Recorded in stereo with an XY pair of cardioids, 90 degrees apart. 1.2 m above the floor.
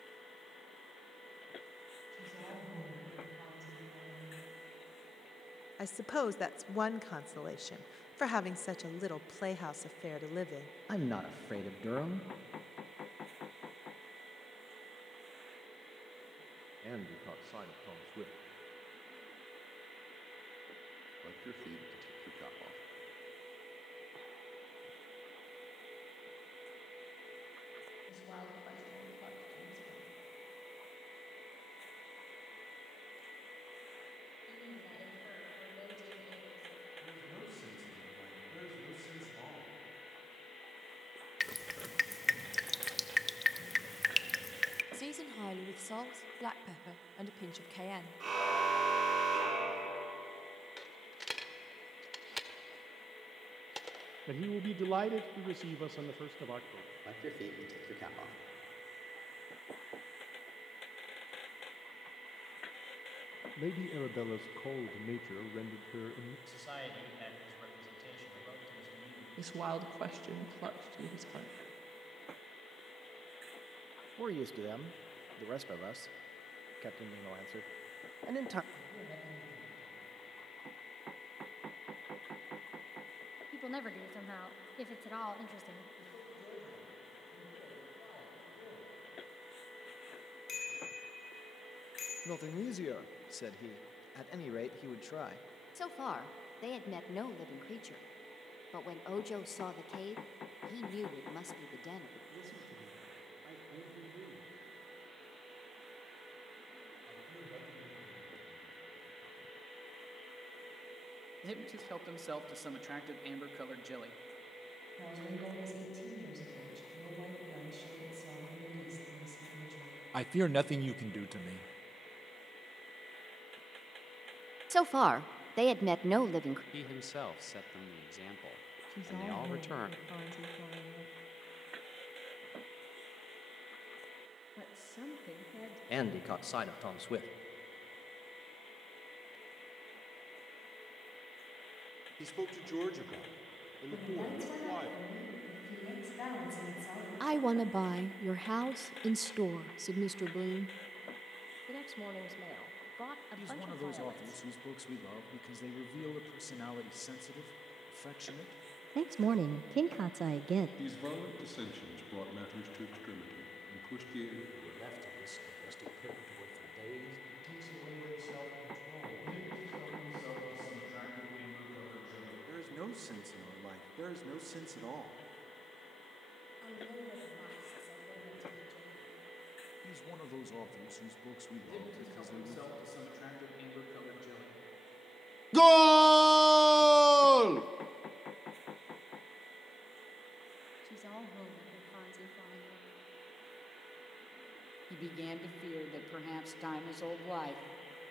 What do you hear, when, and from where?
2.1 s a woman speaking: 45° right, 9 m; by 4.4 s 35° right, 8 m
5.8 s a woman speaking: 35° left, 0.7 m
10.9 s a man speaking: straight ahead, 1.1 m
16.8 s a man speaking: 35° right, 1.2 m
21.2 s a man speaking: 40° right, 1.7 m
28.1 s a woman speaking: 65° left, 8.5 m
34.5 s a woman speaking: 40° left, 6.5 m
37.0 s a man speaking: 10° left, 9 m
41.4 s dripping: 5° left, 1.0 m
44.9 s a woman speaking: straight ahead, 1.0 m
48.2 s a car horn: 50° right, 8 m
50.8 s a dropped coin: 5° right, 1.9 m
54.3 s a man speaking: 55° right, 0.7 m
57.0 s a man speaking: 55° right, 3.5 m
63.6 s a man speaking: 40° left, 0.8 m
66.5 s a man speaking: 10° right, 6 m
69.4 s a woman speaking: 70° right, 1.7 m
74.2 s a man speaking: 55° right, 0.8 m
78.7 s a man speaking: straight ahead, 4.5 m
83.5 s a woman speaking: 15° left, 1.7 m
86.0 s a man speaking: 55° left, 5 m
90.5 s a bicycle bell: 45° left, 7.5 m
92.2 s a man speaking: 55° left, 0.8 m
95.8 s a woman speaking: 45° left, 1.4 m
102.3 s a man speaking: 70° right, 2.5 m
107.1 s a man speaking: 50° right, 7 m
111.4 s a man speaking: 30° right, 1.5 m
115.0 s a woman speaking: 40° right, 8.5 m
120.1 s a man speaking: 25° right, 0.6 m
124.7 s a woman speaking: 20° right, 0.5 m
126.7 s a man speaking: 45° left, 0.8 m
128.9 s a woman speaking: 20° left, 1.3 m
134.6 s a woman speaking: 15° left, 2 m
135.9 s a man speaking: 65° left, 1.1 m
142.2 s a man speaking: 15° right, 2.5 m
143.9 s a woman speaking: 50° left, 9.5 m
147.2 s a woman speaking: 30° right, 0.8 m
151.7 s a woman speaking: 10° right, 1.4 m
153.4 s a man speaking: 30° left, 1.7 m
158.9 s a woman speaking: 55° right, 0.5 m
160.8 s a man speaking: 15° left, 2.5 m
164.5 s a man speaking: 15° right, 3 m
167.3 s a man speaking: 20° left, 9.5 m
169.2 s a man speaking: 60° left, 8.5 m
172.5 s a man speaking: 55° right, 2 m
176.6 s a woman speaking: 15° left, 6 m
179.8 s a man speaking: 40° left, 1.7 m
181.7 s a man speaking: 65° left, 3.5 m
185.5 s a shout: 10° right, 0.6 m
190.8 s a woman speaking: 10° left, 2.5 m
194.9 s a woman speaking: 5° left, 2 m